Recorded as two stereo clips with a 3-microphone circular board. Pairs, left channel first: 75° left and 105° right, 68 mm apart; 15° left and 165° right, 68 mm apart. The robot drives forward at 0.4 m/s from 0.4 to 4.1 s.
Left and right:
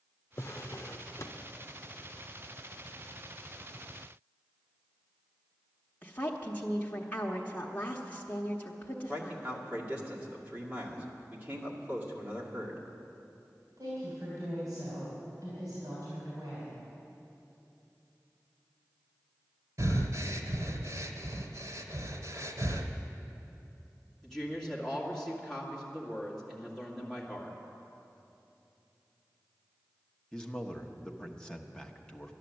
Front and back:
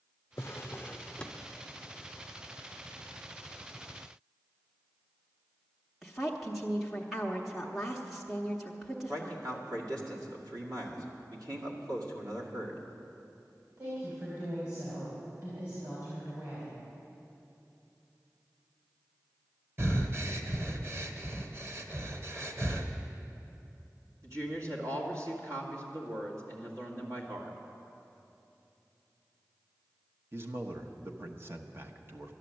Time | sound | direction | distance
0.4 | a drawer | 45° left | 0.8 m
6.0 | a woman speaking | 105° left | 0.9 m
9.1 | a man speaking | 170° right | 2 m
13.8 | a woman speaking | 135° right | 3.5 m
19.8 | breathing | 125° right | 1.0 m
24.2 | a woman speaking | 160° left | 2 m
30.3 | a man speaking | 150° left | 1.0 m